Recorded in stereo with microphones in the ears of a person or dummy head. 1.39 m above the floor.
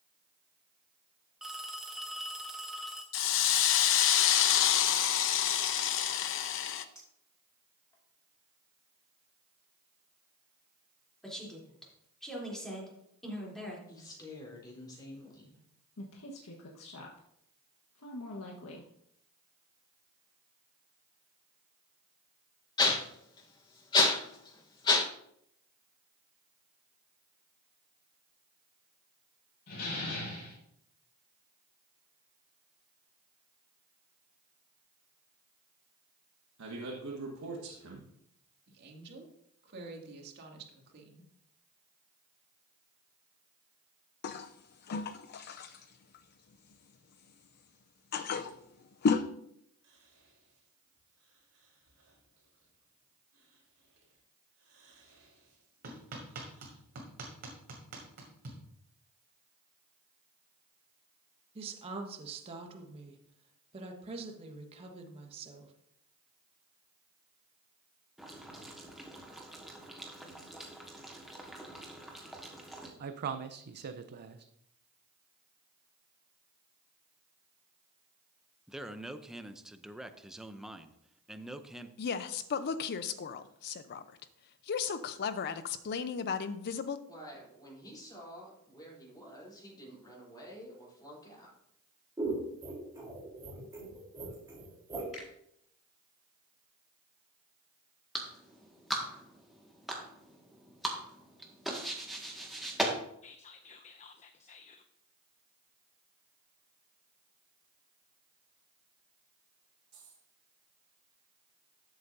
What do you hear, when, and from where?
1.4 s a phone ringing: centre (ahead or behind), 1.0 m
3.1 s a hiss: 60° left (ahead or behind), 0.7 m
7.0 s a clink: 25° left (ahead or behind), 2.5 m
11.2 s a woman speaking: centre (ahead or behind), 3.5 m
13.9 s a woman speaking: 20° left (ahead or behind), 4 m
16.0 s a woman speaking: 80° left, 1.4 m
22.8 s a whoosh: 20° left (ahead or behind), 1.2 m
29.7 s a door slam: 55° left (ahead or behind), 5.5 m
36.6 s a man speaking: 70° right (ahead or behind), 1.5 m
38.7 s a woman speaking: 60° right (ahead or behind), 2.5 m
44.2 s a toilet flushing: 60° left (ahead or behind), 0.6 m
49.8 s whispering: 75° right (ahead or behind), 3.5 m
55.8 s hammering: 40° right (ahead or behind), 1.6 m
61.5 s a woman speaking: 35° right (ahead or behind), 1.4 m
68.2 s boiling: centre (ahead or behind), 1.4 m
73.0 s a man speaking: 45° right (ahead or behind), 0.7 m
78.7 s a man speaking: 5° right (ahead or behind), 0.6 m
82.0 s a woman speaking: 55° left (ahead or behind), 0.7 m
87.1 s a woman speaking: 20° left (ahead or behind), 3.5 m
92.2 s scissors: 15° right (ahead or behind), 3.5 m
95.1 s a finger snap: 5° right (ahead or behind), 6 m
98.2 s a clap: centre (ahead or behind), 1.8 m
103.2 s whispering: 35° left (ahead or behind), 0.5 m
109.9 s a dropped coin: 50° right (ahead or behind), 6 m